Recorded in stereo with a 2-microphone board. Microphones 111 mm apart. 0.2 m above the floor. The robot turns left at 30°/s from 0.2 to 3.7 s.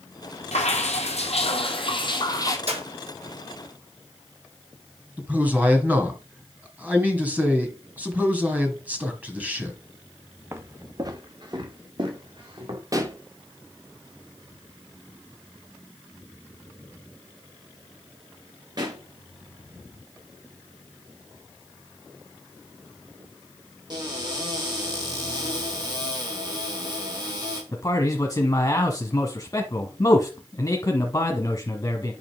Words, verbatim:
Suppose I had not. I mean to say, suppose I had stuck to the ship. The parties what's in my house is most respectable. Most. And they couldn't abide the notion of there being...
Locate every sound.
0.5 s dripping: 90° left, 1.5 m; by 2.6 s 30° left, 1.5 m
2.7 s a clap: 75° right (ahead or behind), 7.5 m; by 2.9 s 70° right (ahead or behind), 7.5 m
5.2 s a man speaking: 15° right (ahead or behind), 2.5 m
10.5 s footsteps: 25° right (ahead or behind), 1.0 m; by 12.8 s 50° right (ahead or behind), 3 m
12.9 s a pop: 30° right (ahead or behind), 1.1 m
18.8 s a pop: 40° right (ahead or behind), 2.5 m
23.9 s a cupboard door: 40° right (ahead or behind), 5 m
27.7 s a man speaking: 30° left (ahead or behind), 1.3 m